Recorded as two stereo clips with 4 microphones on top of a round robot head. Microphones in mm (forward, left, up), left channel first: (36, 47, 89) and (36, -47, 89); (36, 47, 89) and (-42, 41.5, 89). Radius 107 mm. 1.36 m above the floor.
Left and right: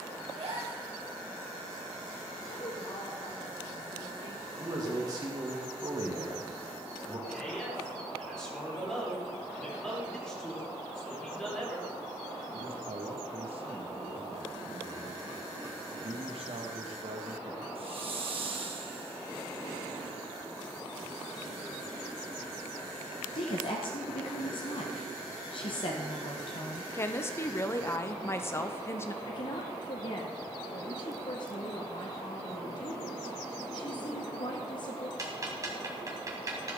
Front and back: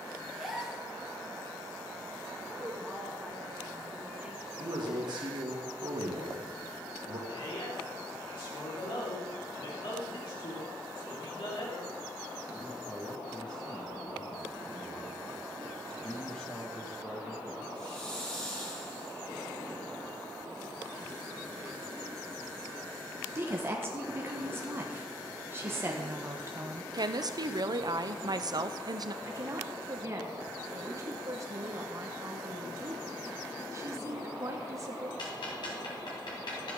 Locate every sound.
0.3 s a gasp: 90° right, 3 m
2.5 s a woman speaking: 120° left, 6 m
4.6 s a man speaking: 145° right, 2.5 m
7.3 s a man speaking: 5° left, 5 m
12.5 s a man speaking: 75° right, 1.9 m
17.8 s a hiss: 70° right, 2.5 m
23.4 s a woman speaking: 125° left, 1.3 m
26.9 s a woman speaking: 155° left, 0.9 m
29.2 s a woman speaking: 135° left, 2 m
35.2 s ticking: 35° right, 3 m